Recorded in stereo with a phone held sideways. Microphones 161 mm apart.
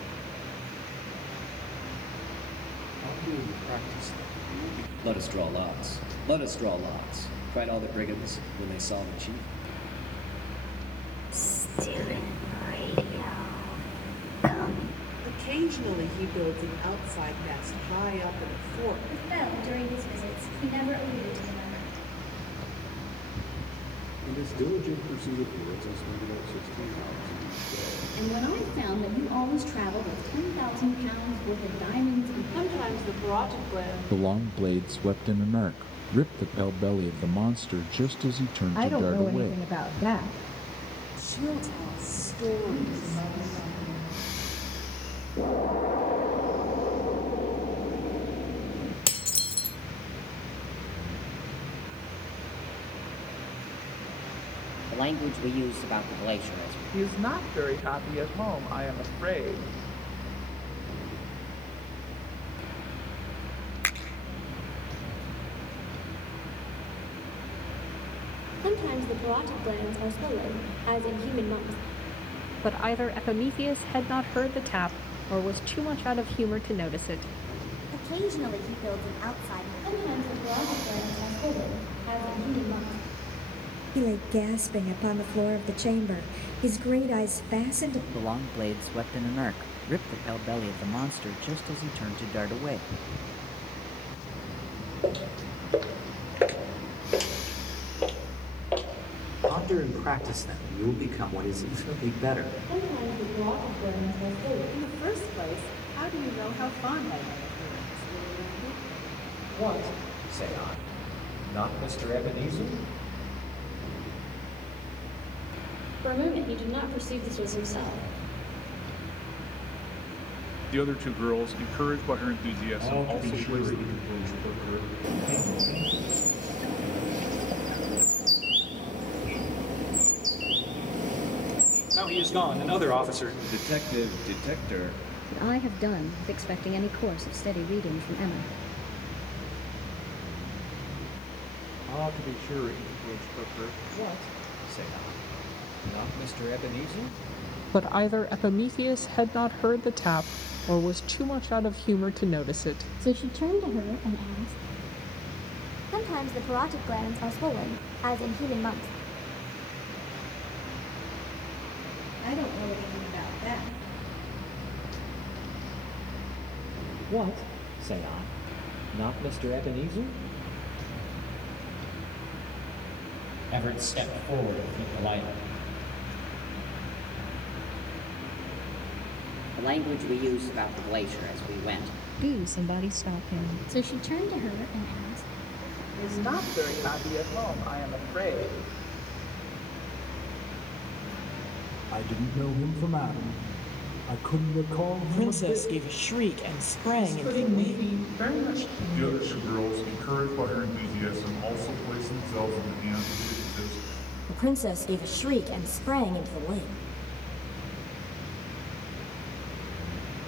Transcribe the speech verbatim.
Let us draw lots. Let us draw lots, cried all the brigands when they saw the chief. Stealing radio. Occasionally he builds an outside nest high up in a fort. With Bell, during his visits, he never alluded to the number. In his diligent pursuit of words, I spent about sixteen hours a week. And when I found that you always traveled with ten thousand pounds worth of diamonds and sometimes the parotid gland. The long blade swept in an arc, ripped the pale belly of the monster just as he turned to dart away. I don't know away. anything about that. She'll tell stories. The language we used about the glacier is... He is not very happy at home, I am afraid. Sometimes the parotid glands are swollen, as in human monks. But either Epimetheus had not heard the tap, or was too much out of humor to notice it. Occasionally he builds an outside. Sometimes the parotid glands are swollen, as in human monks. He lay gasping upon the floor of the chamber, his great eyes fastened. The long blade swept in an arc, ripped the pale belly of the monster just as he turned to dart away. Ponder and practice them, you will become what is infinitely better. Sometimes the parotid glands are swollen. In the first place, how do you know how fond I am of your? What, say I? Not Mister Ebenezer? For a moment, he did not perceive this was himself. The other two girls, encouraged by her enthusiasm, oh, also placed Now he is gone. Another officer. Detective, detector. And I have done with expecting any course of steady reading from Emma. Ah, to be sure, interposed Hooker. What? Say not. Not Mister Ebenezer? But either Epimetheus had not heard the tap, or was too much out of humor to notice it. So she turned to her and asked, sometimes the parotid glands are swollen, as in human monks. I don't know anything about that. What, say I? Not Mister Ebenezer? Everett stepped forward with the light. The language we used about the glacier as we went. Do somebody stop him. So she turned to her and asked, He's not very happy at home, I am afraid. I didn't know him from Adam. I couldn't recall him. The princess gave a shriek and sprang and picked me. Very much. The other two girls, encouraged by her enthusiasm, also placed themselves in the hands of the princess. The princess gave a shriek and sprang into the lake.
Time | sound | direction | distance
3.0 | a man speaking | 70° right (ahead or behind) | 4 m
5.0 | a man speaking | 65° right (ahead or behind) | 2.5 m
11.3 | whispering | 15° left (ahead or behind) | 1.4 m
15.2 | a woman speaking | 60° right (ahead or behind) | 3.5 m
19.1 | a woman speaking | 60° right (ahead or behind) | 10 m
24.2 | a man speaking | 80° left | 3 m
28.2 | a woman speaking | 65° left (ahead or behind) | 5 m
32.5 | a woman speaking | 5° left (ahead or behind) | 5.5 m
34.1 | a man speaking | 30° right (ahead or behind) | 0.6 m
38.8 | a woman speaking | 5° left (ahead or behind) | 1.2 m
41.2 | a woman speaking | 15° left (ahead or behind) | 3 m
42.7 | a woman speaking | 25° right (ahead or behind) | 9 m
45.4 | an explosion | 55° left (ahead or behind) | 1.0 m
49.1 | dishes clattering | 35° left (ahead or behind) | 0.6 m
54.9 | a man speaking | 45° left (ahead or behind) | 2 m
56.9 | a woman speaking | 10° right (ahead or behind) | 1.7 m
63.8 | a finger snap | 15° left (ahead or behind) | 4.5 m
68.6 | a woman speaking | 50° right (ahead or behind) | 3.5 m
72.6 | a woman speaking | 10° left (ahead or behind) | 0.8 m
77.9 | a woman speaking | 20° left (ahead or behind) | 3 m
79.8 | a woman speaking | 40° right (ahead or behind) | 7.5 m
84.0 | a woman speaking | 75° right (ahead or behind) | 1.5 m
88.1 | a man speaking | 10° right (ahead or behind) | 0.8 m
95.0 | footsteps | 35° right (ahead or behind) | 1.5 m
99.5 | a man speaking | 20° right (ahead or behind) | 4.5 m
102.7 | a woman speaking | 45° right (ahead or behind) | 5.5 m
104.7 | a woman speaking | 25° left (ahead or behind) | 4 m
109.6 | a man speaking | 20° left (ahead or behind) | 9 m
116.0 | a woman speaking | 40° right (ahead or behind) | 6 m
120.7 | a man speaking | 5° left (ahead or behind) | 1.4 m
122.8 | a man speaking | 70° right (ahead or behind) | 7.5 m
125.0 | a bird | 50° right (ahead or behind) | 1.9 m
131.9 | a man speaking | centre (ahead or behind) | 4 m
133.4 | a man speaking | 75° right (ahead or behind) | 2.5 m
135.3 | a woman speaking | 70° left (ahead or behind) | 0.7 m
141.9 | a man speaking | 10° left (ahead or behind) | 1.8 m
143.9 | a man speaking | 70° left (ahead or behind) | 2 m
147.7 | a woman speaking | 25° left (ahead or behind) | 0.6 m
153.0 | a woman speaking | 25° right (ahead or behind) | 1.3 m
155.9 | a woman speaking | 20° left (ahead or behind) | 1.4 m
162.2 | a woman speaking | 50° left (ahead or behind) | 4 m
167.1 | a man speaking | 45° right (ahead or behind) | 2 m
173.5 | a man speaking | 50° right (ahead or behind) | 7 m
179.6 | a man speaking | 80° right | 4 m
182.2 | a woman speaking | 50° right (ahead or behind) | 0.8 m
183.7 | a woman speaking | 75° left (ahead or behind) | 2 m
186.0 | a woman speaking | 20° left (ahead or behind) | 4 m
191.9 | a man speaking | 30° left (ahead or behind) | 3.5 m
195.0 | a woman speaking | 45° left (ahead or behind) | 1.1 m
197.0 | a woman speaking | 25° left (ahead or behind) | 9 m
198.9 | a man speaking | 15° left (ahead or behind) | 9 m
204.3 | a woman speaking | 20° left (ahead or behind) | 2 m